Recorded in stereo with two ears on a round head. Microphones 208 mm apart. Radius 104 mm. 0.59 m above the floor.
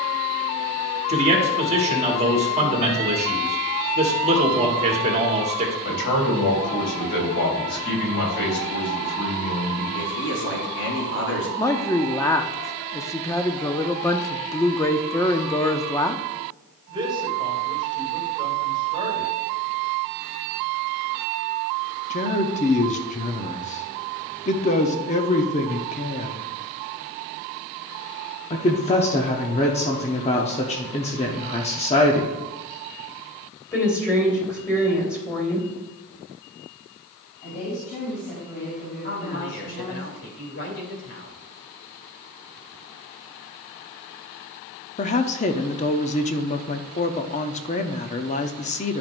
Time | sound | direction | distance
1.1 | a man speaking | 30° right (ahead or behind) | 1.4 m
5.8 | a man speaking | 50° left (ahead or behind) | 3 m
9.9 | a man speaking | 60° left (ahead or behind) | 3.5 m
11.6 | a man speaking | 15° left (ahead or behind) | 0.6 m
16.9 | a man speaking | 20° right (ahead or behind) | 2.5 m
22.1 | a man speaking | 30° left (ahead or behind) | 0.8 m
28.5 | a woman speaking | 30° left (ahead or behind) | 0.8 m
33.7 | a woman speaking | 15° left (ahead or behind) | 2.5 m
37.4 | a woman speaking | 30° left (ahead or behind) | 3 m
39.0 | a man speaking | 50° left (ahead or behind) | 2.5 m
45.0 | a woman speaking | 30° left (ahead or behind) | 0.7 m